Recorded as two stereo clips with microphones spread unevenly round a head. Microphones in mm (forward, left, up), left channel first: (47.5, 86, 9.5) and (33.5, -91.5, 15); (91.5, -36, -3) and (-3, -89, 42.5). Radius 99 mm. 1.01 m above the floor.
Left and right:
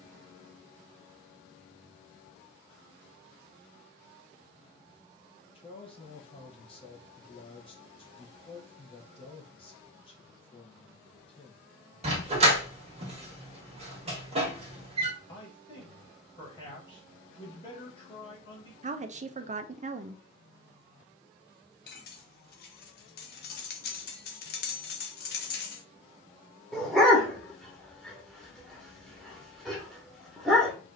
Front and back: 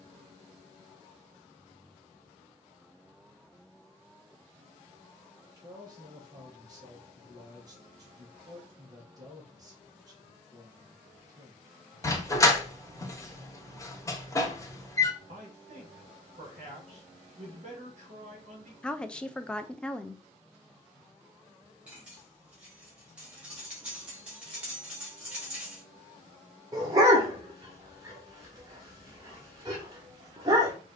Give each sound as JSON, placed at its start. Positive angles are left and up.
{"t": 5.5, "sound": "a man speaking", "azimuth_deg": 135, "distance_m": 0.9}
{"t": 12.0, "sound": "a dog barking", "azimuth_deg": -45, "distance_m": 1.2}
{"t": 15.3, "sound": "a man speaking", "azimuth_deg": 150, "distance_m": 1.6}
{"t": 18.8, "sound": "a woman speaking", "azimuth_deg": -45, "distance_m": 0.6}
{"t": 21.9, "sound": "cutlery clinking", "azimuth_deg": 130, "distance_m": 0.6}
{"t": 26.7, "sound": "a dog barking", "azimuth_deg": 175, "distance_m": 0.9}